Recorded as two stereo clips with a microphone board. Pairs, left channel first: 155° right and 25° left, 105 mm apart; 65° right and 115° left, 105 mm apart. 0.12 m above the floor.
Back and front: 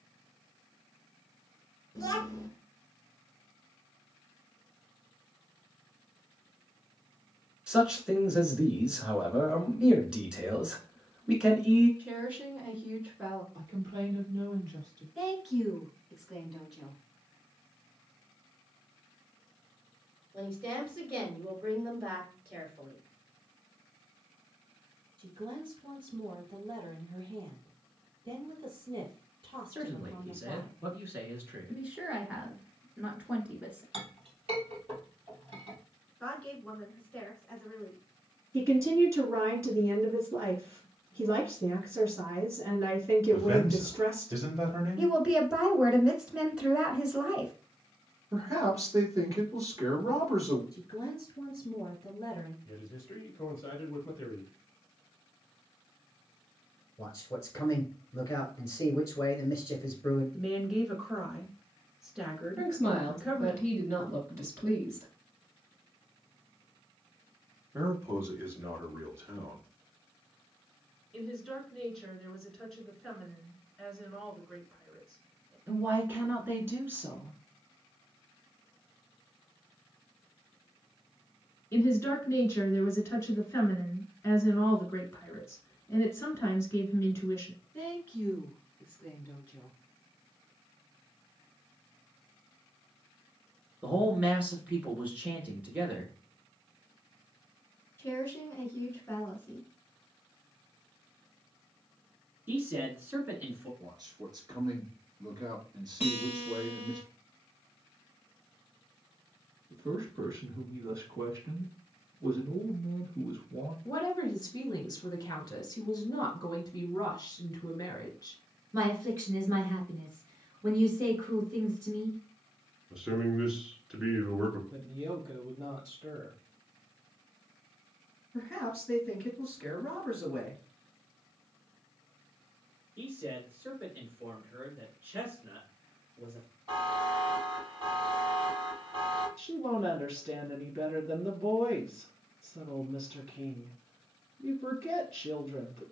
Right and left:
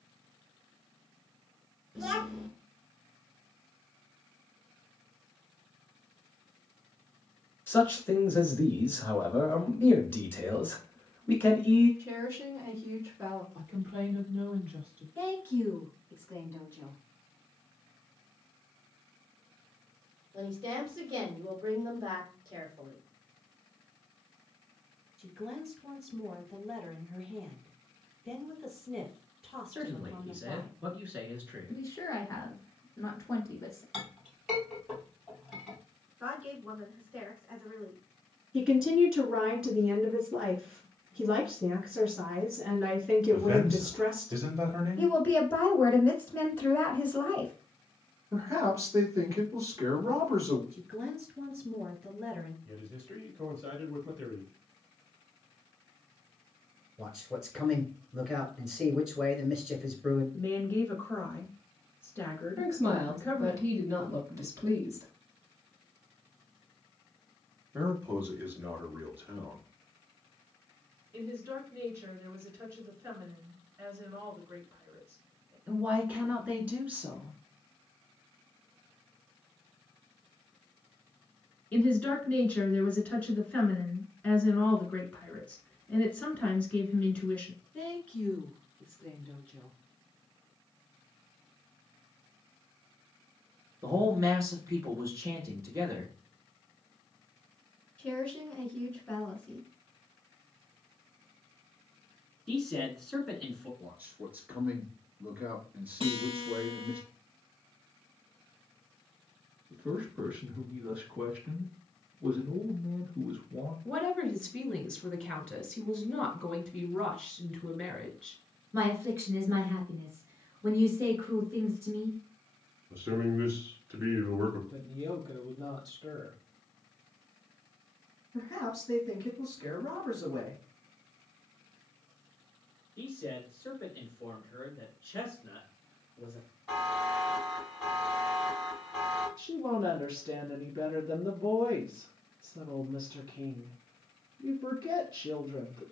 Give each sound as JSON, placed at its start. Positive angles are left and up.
{"t": 1.9, "sound": "a child speaking", "azimuth_deg": -165, "distance_m": 1.0}
{"t": 7.7, "sound": "a man speaking", "azimuth_deg": -40, "distance_m": 1.2}
{"t": 12.0, "sound": "a woman speaking", "azimuth_deg": 80, "distance_m": 1.2}
{"t": 13.5, "sound": "a woman speaking", "azimuth_deg": 45, "distance_m": 1.9}
{"t": 15.2, "sound": "a woman speaking", "azimuth_deg": -65, "distance_m": 1.5}
{"t": 20.3, "sound": "a woman speaking", "azimuth_deg": 75, "distance_m": 1.9}
{"t": 25.2, "sound": "a woman speaking", "azimuth_deg": 25, "distance_m": 2.5}
{"t": 29.7, "sound": "a man speaking", "azimuth_deg": 55, "distance_m": 1.3}
{"t": 31.7, "sound": "a woman speaking", "azimuth_deg": -45, "distance_m": 1.2}
{"t": 33.9, "sound": "a clink", "azimuth_deg": 30, "distance_m": 2.0}
{"t": 36.2, "sound": "a woman speaking", "azimuth_deg": 150, "distance_m": 1.4}
{"t": 38.5, "sound": "a woman speaking", "azimuth_deg": 35, "distance_m": 1.5}
{"t": 43.3, "sound": "a man speaking", "azimuth_deg": 65, "distance_m": 1.9}
{"t": 45.0, "sound": "a woman speaking", "azimuth_deg": -40, "distance_m": 1.2}
{"t": 48.3, "sound": "a man speaking", "azimuth_deg": 65, "distance_m": 1.5}
{"t": 50.7, "sound": "a woman speaking", "azimuth_deg": -165, "distance_m": 1.5}
{"t": 52.6, "sound": "a man speaking", "azimuth_deg": 170, "distance_m": 1.1}
{"t": 57.0, "sound": "a man speaking", "azimuth_deg": -165, "distance_m": 1.2}
{"t": 60.3, "sound": "a woman speaking", "azimuth_deg": -50, "distance_m": 1.2}
{"t": 62.6, "sound": "a woman speaking", "azimuth_deg": 70, "distance_m": 2.0}
{"t": 67.7, "sound": "a man speaking", "azimuth_deg": 60, "distance_m": 1.2}
{"t": 71.1, "sound": "a woman speaking", "azimuth_deg": 115, "distance_m": 1.4}
{"t": 75.7, "sound": "a woman speaking", "azimuth_deg": 60, "distance_m": 1.1}
{"t": 81.7, "sound": "a woman speaking", "azimuth_deg": -130, "distance_m": 1.3}
{"t": 87.7, "sound": "a woman speaking", "azimuth_deg": -125, "distance_m": 1.6}
{"t": 93.8, "sound": "a man speaking", "azimuth_deg": 85, "distance_m": 1.3}
{"t": 98.0, "sound": "a woman speaking", "azimuth_deg": -125, "distance_m": 1.2}
{"t": 102.5, "sound": "a man speaking", "azimuth_deg": 10, "distance_m": 1.1}
{"t": 103.8, "sound": "a man speaking", "azimuth_deg": 45, "distance_m": 1.4}
{"t": 106.0, "sound": "a guitar", "azimuth_deg": 90, "distance_m": 1.2}
{"t": 109.7, "sound": "a man speaking", "azimuth_deg": 45, "distance_m": 1.4}
{"t": 113.8, "sound": "a woman speaking", "azimuth_deg": -155, "distance_m": 1.6}
{"t": 118.7, "sound": "a woman speaking", "azimuth_deg": 60, "distance_m": 1.5}
{"t": 122.9, "sound": "a man speaking", "azimuth_deg": 100, "distance_m": 1.1}
{"t": 124.7, "sound": "a man speaking", "azimuth_deg": 75, "distance_m": 1.9}
{"t": 128.3, "sound": "a man speaking", "azimuth_deg": -65, "distance_m": 1.7}
{"t": 133.0, "sound": "a man speaking", "azimuth_deg": -25, "distance_m": 1.7}
{"t": 136.7, "sound": "a buzzer", "azimuth_deg": 25, "distance_m": 2.0}
{"t": 139.4, "sound": "a woman speaking", "azimuth_deg": 75, "distance_m": 2.0}